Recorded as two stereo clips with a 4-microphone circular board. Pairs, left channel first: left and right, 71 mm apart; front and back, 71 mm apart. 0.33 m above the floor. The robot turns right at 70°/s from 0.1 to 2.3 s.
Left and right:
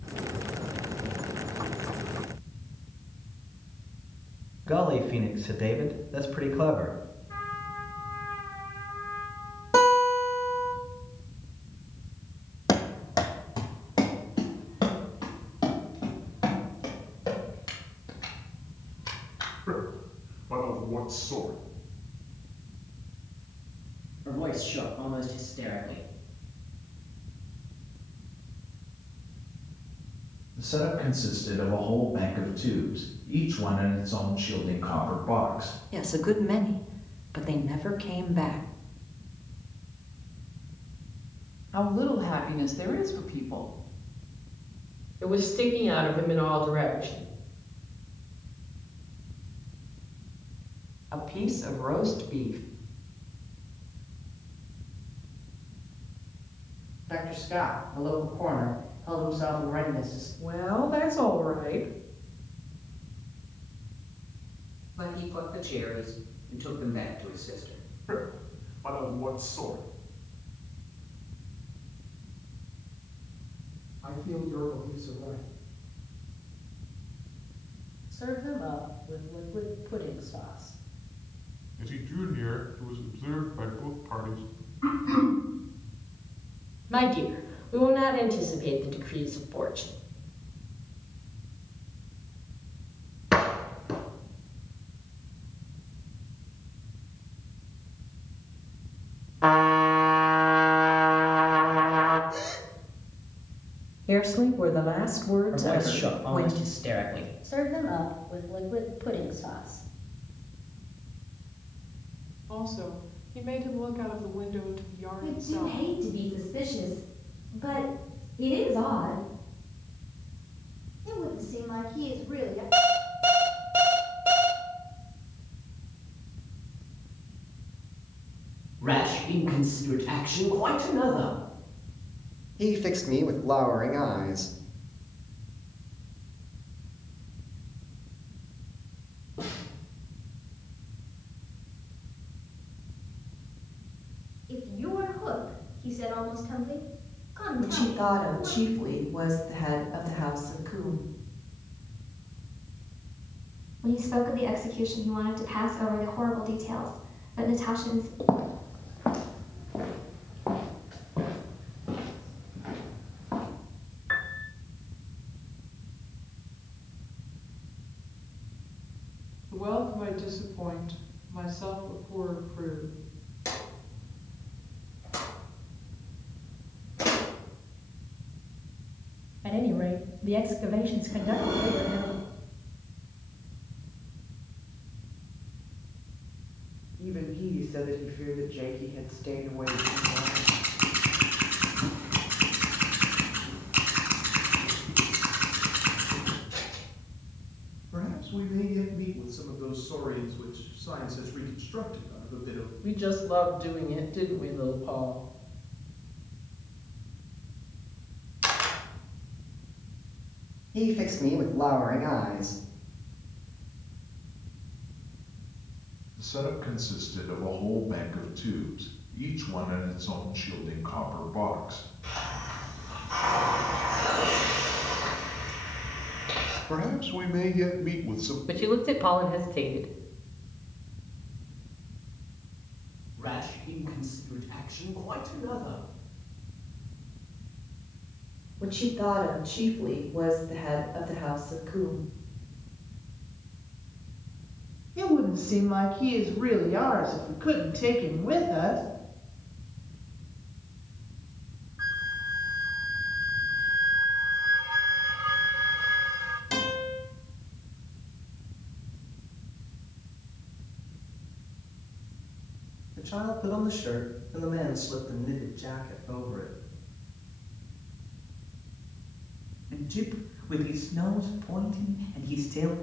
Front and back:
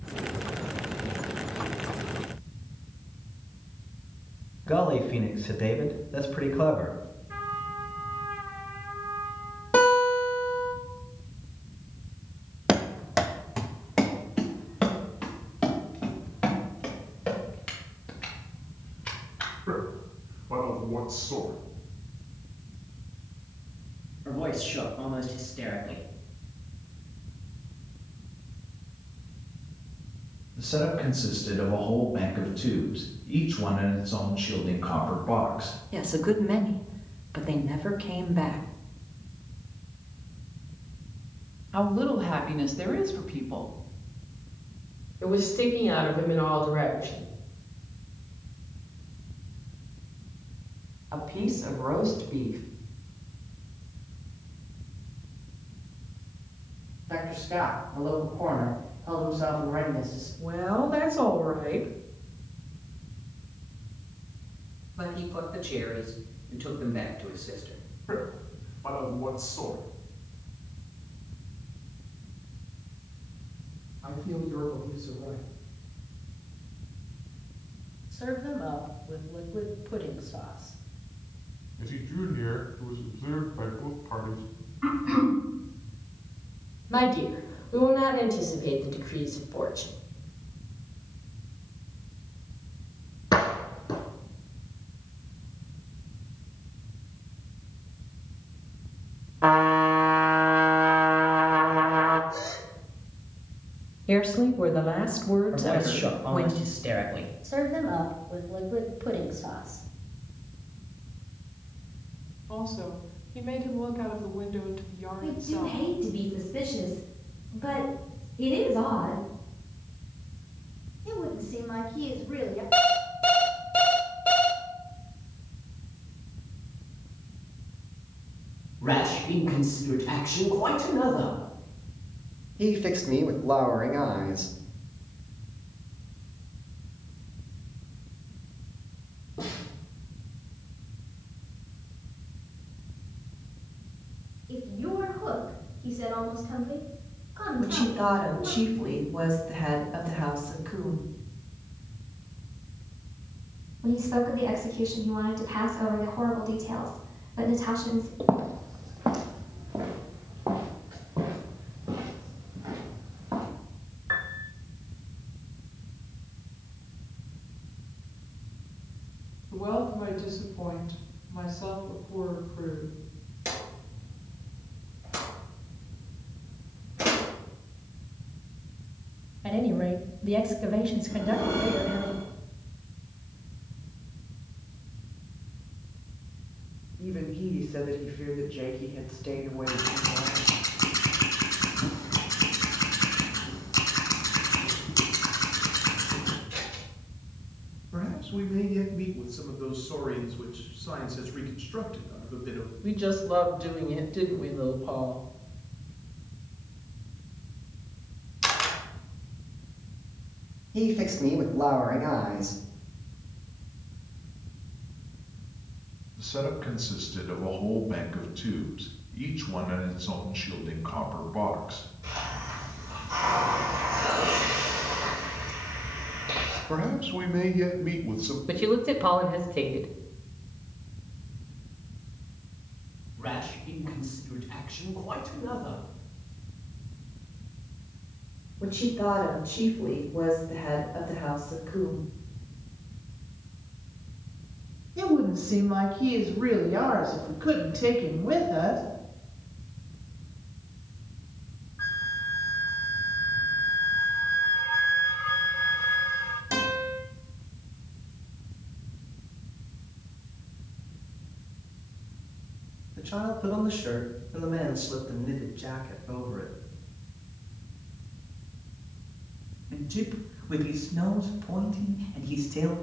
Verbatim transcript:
Golly, Phoenix, said David, that's pretty clever. But of what sort? Her voice shook, almost hysterically. The setup consisted of a whole bank of tubes, each one in its own shielding copper box. Yes, a good many, but they never came back. How little happiness there is for people. It was sticking out of him in all directions. A piece of roast beef. Doctor Scott, the local coroner, held himself in readiness. Well, that's all right. But he plucked the cherries and took them back to his sister. But of what sort? I feel your beliefs are right. Serve them up with liquid pudding sauce. As he drew near, it was observed by both parties. My dear, we will not anticipate the decrees of fortune. Scarcely were the last words uttered shook, almost hysterically. Serve them up with liquid pudding sauce. Also, he made him look out of the window into the yard itself. I do hate to be suspicious, but it is odd. It wouldn't seem like he is really a... Rash, inconsiderate action, quite another. He fixed me with lowering eyes. If you're hooked, he said almost humbly, come What she thought of chiefly was the head of the House of Coombe. When he spoke of the execution, he wanted to pass over the horrible details, but Natasha's... The wealth might disappoint, myself a poorer prude. At any rate, the excavations conducted later have... Even he said that he feared that Jakey had stayed away too long. Perhaps we may yet meet with some of those saurians which science has reconstructed out of a bit of... We just loved doing it, didn't we, little Paul? He fixed me with lowering eyes. The setup consisted of a whole bank of tubes, each one in its own shielding copper box. Perhaps we may yet meet with some... But she looked at Paul and hesitated. Rash, inconsiderate action, quite another. What she thought of chiefly was the head of the House of Coombe. It wouldn't seem like he is really ours if we couldn't take him with us. The child put on the shirt, and the man slipped a knitted jacket over it. And Jip, with his nose pointing and his tail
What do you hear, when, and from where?
4.7 s a man speaking: 45° right, 1.1 m
7.3 s a trumpet: 130° left, 3 m
9.7 s a guitar: 65° left, 1.9 m
12.7 s running footsteps: 105° left, 0.7 m; by 19.5 s 75° left, 4 m
19.7 s a man speaking: straight behind, 4 m
24.2 s a man speaking: 90° left, 3.5 m
30.6 s a man speaking: 80° left, 1.7 m
35.9 s a woman speaking: 155° left, 0.9 m
41.7 s a woman speaking: 110° left, 1.3 m
45.2 s a woman speaking: 30° left, 1.9 m
51.1 s a woman speaking: 175° right, 2 m
57.1 s a man speaking: 170° left, 2 m
60.4 s a woman speaking: 130° left, 1.3 m
65.0 s a man speaking: 125° left, 3 m
68.1 s a man speaking: 30° left, 1.7 m
74.0 s a man speaking: 135° left, 3.5 m
78.1 s a woman speaking: 100° left, 2 m
81.8 s a man speaking: 5° left, 1.9 m
84.8 s throat clearing: 105° left, 2.5 m
86.9 s a woman speaking: 15° left, 1.7 m
93.3 s a door slam: straight ahead, 2 m
99.4 s a trumpet: 165° right, 0.7 m
102.3 s a gasp: straight ahead, 0.6 m
104.1 s a woman speaking: 65° left, 1.3 m
105.5 s a man speaking: 160° right, 1.6 m
107.4 s a woman speaking: 145° left, 1.9 m
112.5 s a woman speaking: 50° left, 1.3 m
115.2 s a woman speaking: 60° left, 2.0 m
121.0 s a woman speaking: 65° left, 3 m
122.7 s an alarm clock: 50° right, 0.6 m
128.8 s a man speaking: 30° left, 2.5 m
132.6 s a man speaking: 175° left, 0.9 m
139.4 s a snare drum: 35° left, 4 m
144.5 s a woman speaking: 175° left, 3 m
147.6 s a woman speaking: 115° left, 2.5 m
153.8 s a woman speaking: 165° right, 2.5 m
158.2 s footsteps: 120° left, 0.7 m; by 163.4 s 170° right, 4.5 m
164.1 s a piano: 155° left, 0.9 m
169.5 s a woman speaking: 15° left, 2.5 m
173.4 s a drawer: 135° left, 3 m
179.4 s a woman speaking: 115° right, 1.2 m
181.1 s a whoosh: 50° left, 3 m
187.0 s a woman speaking: 65° left, 1.2 m
189.7 s scissors: 25° right, 0.9 m
196.5 s scissors: 130° left, 4 m
197.9 s a man speaking: 90° left, 3 m
202.8 s a woman speaking: 120° left, 1.4 m
208.4 s a camera shutter: 90° right, 1.4 m
210.7 s a man speaking: 145° left, 2.5 m
216.2 s a man speaking: 95° left, 2 m
222.0 s a hiss: 165° left, 4.5 m
226.7 s a man speaking: 145° left, 1.1 m
228.5 s a man speaking: 135° left, 1.0 m
233.2 s a man speaking: 75° left, 3 m
238.6 s a woman speaking: 15° left, 1.4 m
245.0 s a woman speaking: 155° left, 2.5 m
251.8 s a flute: 45° right, 0.6 m
256.5 s a guitar: 170° left, 2 m
263.0 s a man speaking: 120° left, 2.5 m
269.7 s a man speaking: 135° left, 2 m